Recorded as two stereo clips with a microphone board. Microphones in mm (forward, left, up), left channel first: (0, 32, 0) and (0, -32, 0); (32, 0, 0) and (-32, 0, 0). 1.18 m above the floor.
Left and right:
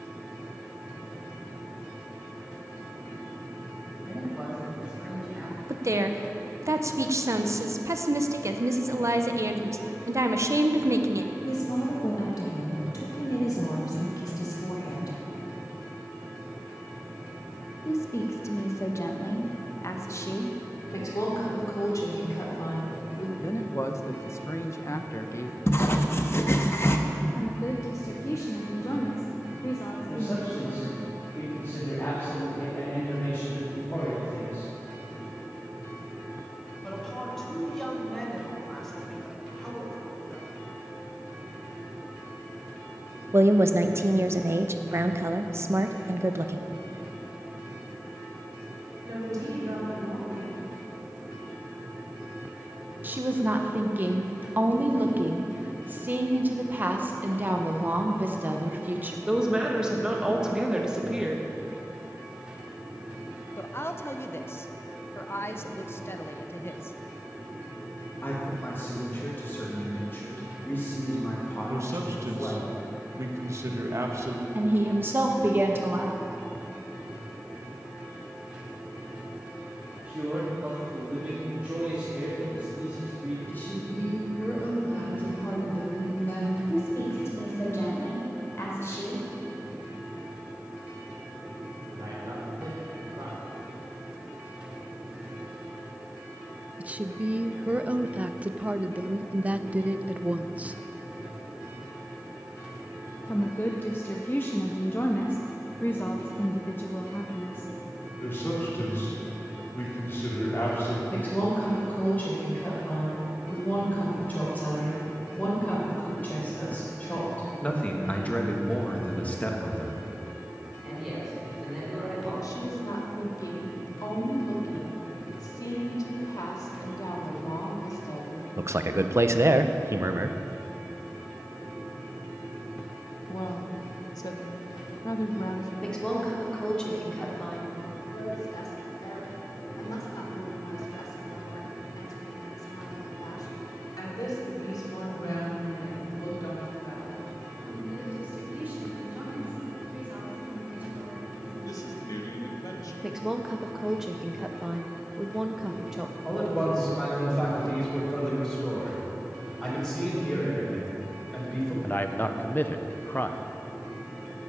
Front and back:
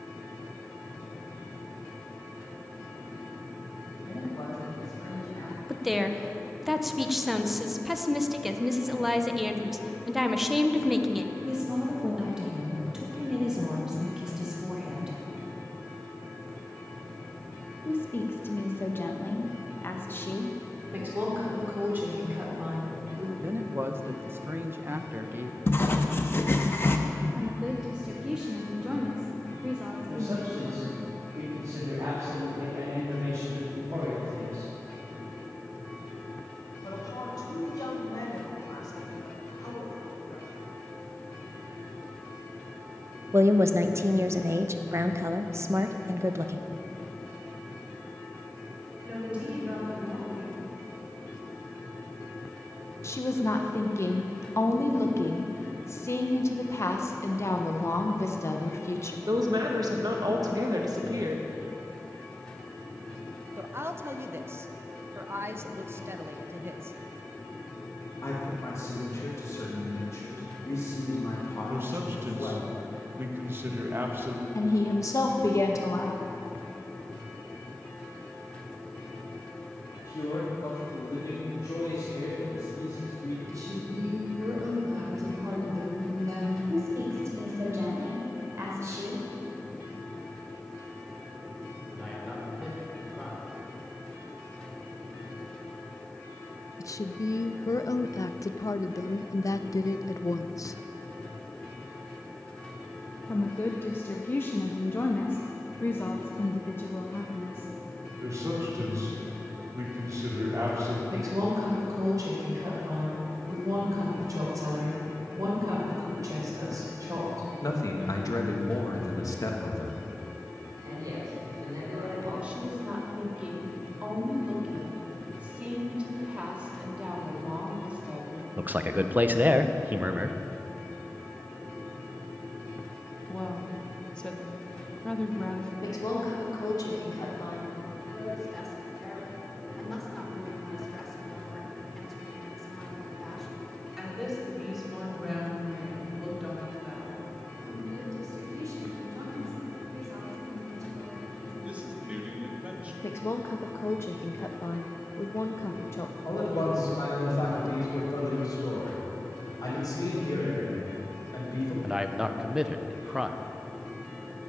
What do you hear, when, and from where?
4.0 s a man speaking: 15° right, 5 m
5.7 s a woman speaking: 95° right, 0.8 m
11.4 s a woman speaking: 100° left, 1.8 m
17.9 s a woman speaking: 55° left, 1.2 m
20.9 s a woman speaking: 120° left, 3 m
23.4 s a man speaking: 130° left, 0.9 m
25.7 s writing: 50° left, 0.8 m
27.4 s a woman speaking: 105° left, 1.0 m
30.1 s a man speaking: 145° left, 2.5 m
36.8 s a woman speaking: 5° left, 2.5 m
43.3 s a woman speaking: 135° right, 0.8 m
49.0 s a woman speaking: 110° right, 4 m
53.0 s a woman speaking: 35° right, 1.1 m
59.3 s a woman speaking: 165° right, 1.2 m
63.6 s a woman speaking: 135° left, 0.7 m
68.2 s a man speaking: 35° left, 1.9 m
71.7 s a man speaking: 130° right, 1.3 m
74.5 s a woman speaking: 35° right, 0.8 m
79.9 s a man speaking: 20° right, 2.0 m
83.5 s a woman speaking: 150° left, 4.5 m
86.7 s a woman speaking: 140° left, 4 m
91.9 s a man speaking: 95° right, 4 m
96.8 s a woman speaking: 25° right, 0.5 m
103.3 s a woman speaking: 45° left, 0.8 m
108.2 s a man speaking: 145° left, 3.5 m
111.1 s a woman speaking: 155° left, 4.5 m
117.6 s a man speaking: 25° left, 1.6 m
120.8 s a man speaking: 175° right, 3.5 m
122.4 s a woman speaking: 110° left, 2 m
128.6 s a man speaking: 125° right, 0.6 m
133.3 s a woman speaking: 75° left, 1.2 m
135.8 s a woman speaking: 15° left, 2.5 m
138.1 s a woman speaking: 90° left, 3 m
144.0 s a woman speaking: 95° left, 3.5 m
147.6 s a woman speaking: 155° right, 3.5 m
151.6 s a man speaking: 110° left, 1.6 m
153.0 s a woman speaking: 10° right, 0.6 m
156.2 s a man speaking: 5° left, 4 m
161.8 s a man speaking: 110° left, 0.7 m